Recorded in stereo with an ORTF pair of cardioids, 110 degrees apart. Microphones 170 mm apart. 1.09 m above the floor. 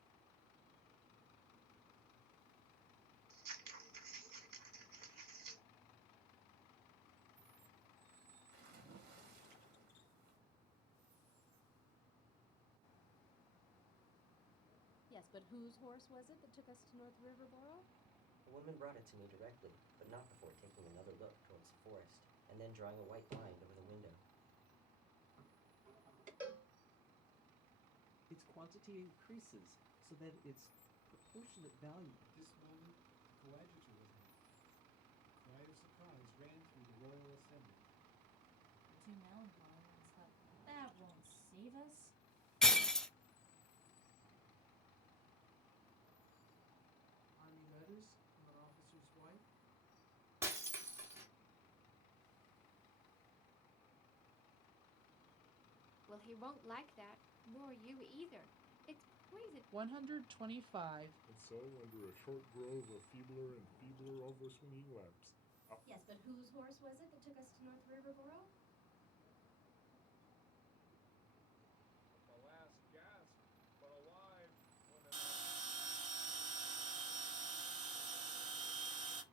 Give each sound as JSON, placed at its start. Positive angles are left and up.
{"t": 3.3, "sound": "scissors", "azimuth_deg": -70, "distance_m": 1.9}
{"t": 8.5, "sound": "a splash", "azimuth_deg": -70, "distance_m": 1.7}
{"t": 15.1, "sound": "a woman speaking", "azimuth_deg": 25, "distance_m": 0.6}
{"t": 18.5, "sound": "a man speaking", "azimuth_deg": -55, "distance_m": 1.9}
{"t": 23.3, "sound": "a rattle", "azimuth_deg": -50, "distance_m": 1.1}
{"t": 26.4, "sound": "a cowbell", "azimuth_deg": -10, "distance_m": 1.7}
{"t": 28.3, "sound": "a man speaking", "azimuth_deg": -5, "distance_m": 1.0}
{"t": 32.2, "sound": "a man speaking", "azimuth_deg": -60, "distance_m": 2.0}
{"t": 38.9, "sound": "a woman speaking", "azimuth_deg": -60, "distance_m": 2.0}
{"t": 42.6, "sound": "breaking glass", "azimuth_deg": 5, "distance_m": 0.5}
{"t": 47.4, "sound": "a woman speaking", "azimuth_deg": -65, "distance_m": 2.0}
{"t": 50.4, "sound": "breaking glass", "azimuth_deg": -15, "distance_m": 1.3}
{"t": 56.1, "sound": "a woman speaking", "azimuth_deg": 0, "distance_m": 0.9}
{"t": 59.7, "sound": "a woman speaking", "azimuth_deg": -30, "distance_m": 0.6}
{"t": 61.3, "sound": "a man speaking", "azimuth_deg": 10, "distance_m": 0.9}
{"t": 65.9, "sound": "a woman speaking", "azimuth_deg": -60, "distance_m": 2.0}
{"t": 72.1, "sound": "a woman speaking", "azimuth_deg": -10, "distance_m": 1.6}
{"t": 75.1, "sound": "a bell", "azimuth_deg": -45, "distance_m": 1.5}